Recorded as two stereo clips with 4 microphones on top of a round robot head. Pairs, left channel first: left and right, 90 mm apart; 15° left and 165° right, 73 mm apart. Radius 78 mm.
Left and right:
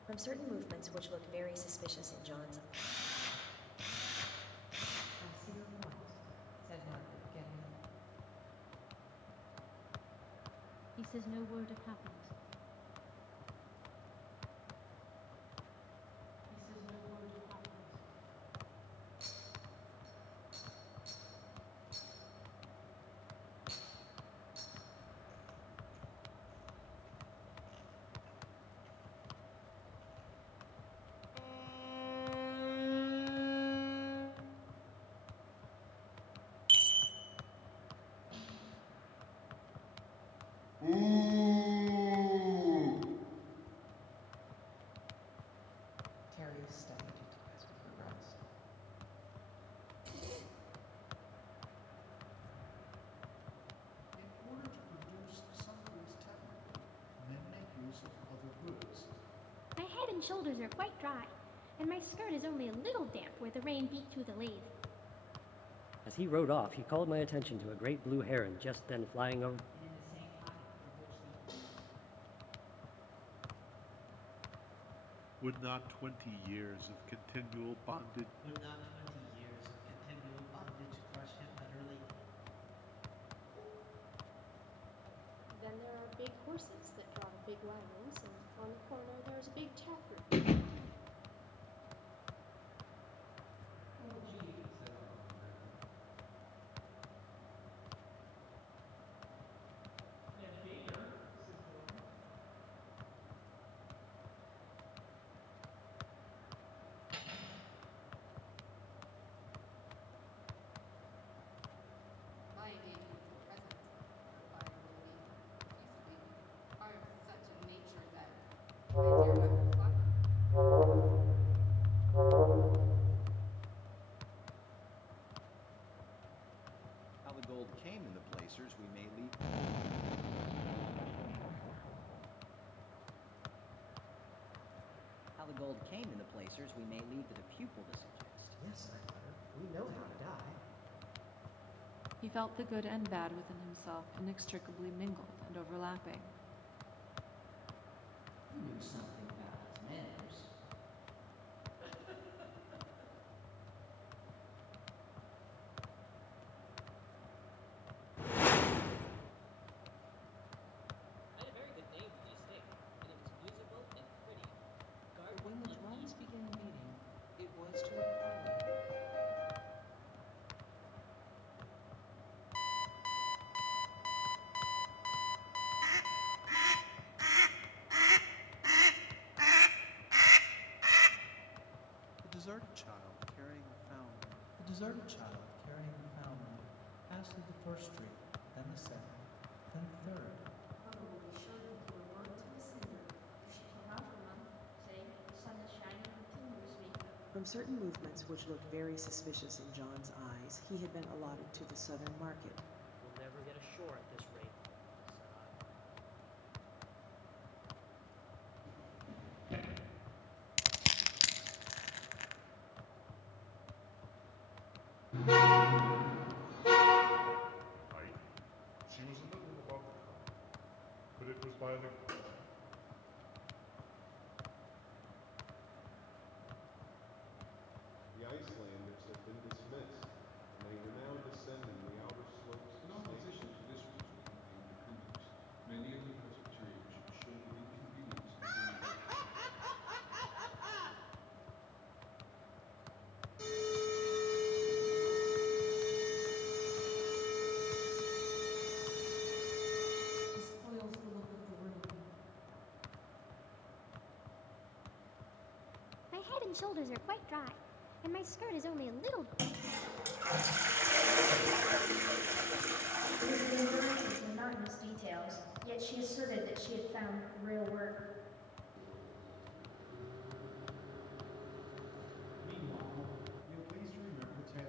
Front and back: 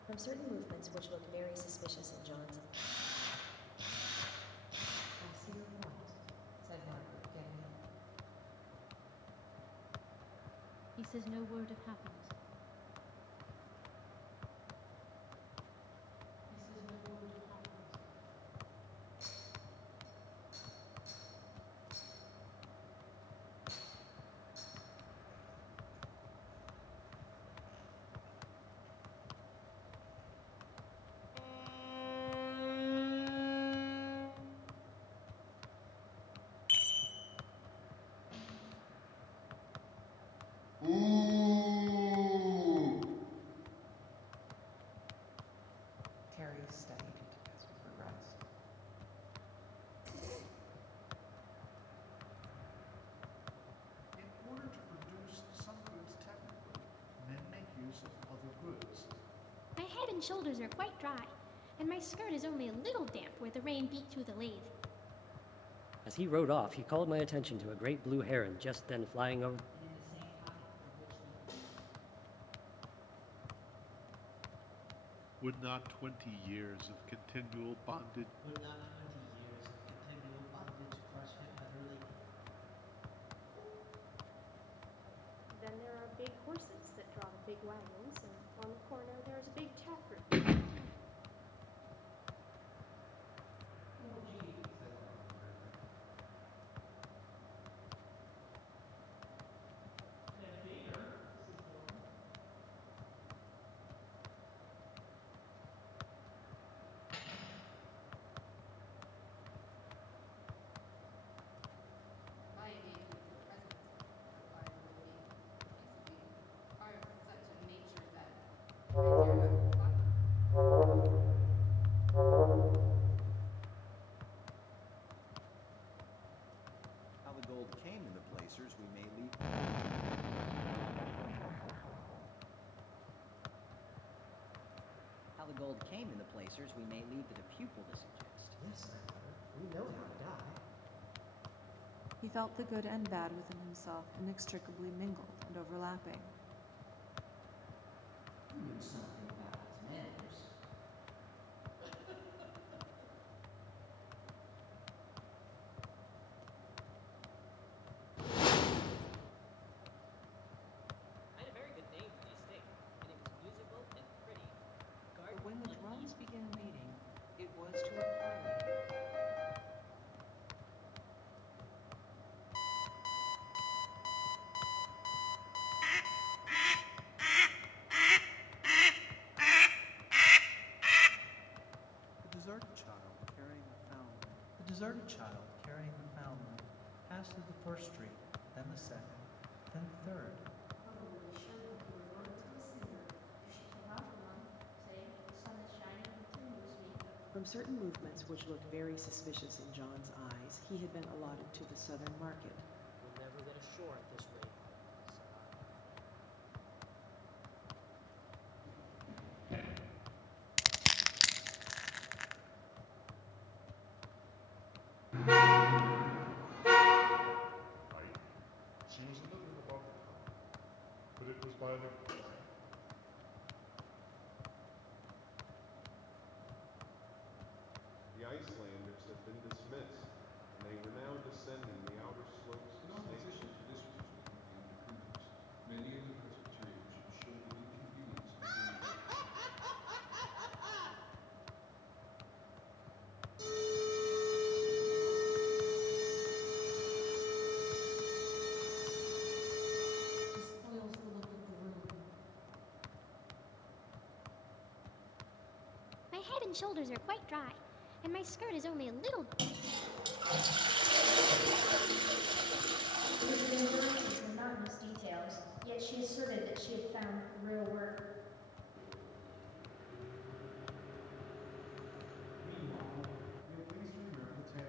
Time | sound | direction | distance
0.1 | a woman speaking | 10° right | 2.5 m
2.7 | a drill | straight behind | 5 m
5.2 | a woman speaking | 165° left | 3 m
11.0 | a woman speaking | 140° left | 1.2 m
16.5 | a woman speaking | 35° right | 3.5 m
19.2 | a clink | 115° right | 8 m
24.7 | footsteps | 95° right | 1.5 m
31.4 | a violin | 50° left | 1.7 m
36.7 | a chime | 60° right | 0.8 m
38.3 | a snare drum | 70° right | 2.5 m
40.8 | a shout | 155° right | 3.5 m
46.3 | a woman speaking | 140° left | 4 m
50.0 | a zipper | 110° right | 1.6 m
52.4 | an explosion | 95° left | 7 m
54.2 | a man speaking | 120° left | 5 m
59.8 | a woman speaking | 70° right | 1.3 m
66.1 | a man speaking | 125° left | 0.6 m
69.7 | a man speaking | 160° right | 6.5 m
71.5 | a snare drum | 55° left | 3 m
75.4 | a man speaking | 125° right | 0.7 m
78.4 | a man speaking | straight behind | 5.5 m
83.5 | dishes clattering | 150° left | 4 m
85.5 | a woman speaking | 105° right | 1.5 m
90.3 | a thud | 125° left | 0.6 m
94.0 | a man speaking | 55° right | 8 m
100.3 | a woman speaking | 120° right | 5 m
107.1 | cutlery clinking | 60° right | 4.5 m
112.5 | a woman speaking | 45° right | 4.5 m
118.9 | an alarm | 105° right | 3 m
127.2 | a man speaking | 25° left | 1.1 m
129.4 | an explosion | 85° left | 0.5 m
135.4 | a man speaking | 135° right | 0.9 m
138.6 | a man speaking | 140° right | 2.5 m
142.2 | a woman speaking | 155° right | 1.0 m
148.5 | a woman speaking | 130° right | 5 m
151.8 | a giggle | 160° right | 4.5 m
158.2 | a whoosh | 20° left | 0.5 m
161.4 | a man speaking | 80° right | 2 m
165.3 | a woman speaking | 80° left | 1.8 m
167.7 | a piano | 105° left | 7.5 m
172.6 | an alarm clock | 15° left | 1.3 m
175.8 | a scream | 85° right | 0.8 m
182.2 | a man speaking | 10° right | 1.2 m
184.6 | a man speaking | 85° left | 3 m
190.8 | a woman speaking | 50° right | 5.5 m
193.7 | a woman speaking | 120° right | 6 m
197.3 | a woman speaking | 45° right | 1.5 m
203.0 | a man speaking | 165° right | 1.5 m
208.7 | a drawer | 130° right | 8 m
210.6 | crushing | 100° left | 0.5 m
215.1 | a car horn | 125° left | 4.5 m
217.8 | a man speaking | 145° right | 3 m
222.1 | a gunshot | 35° right | 3.5 m
228.1 | a man speaking | 110° left | 3 m
232.8 | a man speaking | 165° left | 8 m
238.4 | laughter | 145° right | 3 m
243.4 | an alarm | 170° left | 6.5 m
250.4 | a woman speaking | 150° right | 5.5 m
256.1 | a woman speaking | 95° left | 1.0 m
259.4 | a toilet flushing | 160° right | 1.1 m
263.2 | a woman speaking | 145° right | 6 m
268.8 | a microwave | 70° right | 1.0 m
272.4 | a man speaking | 125° right | 7 m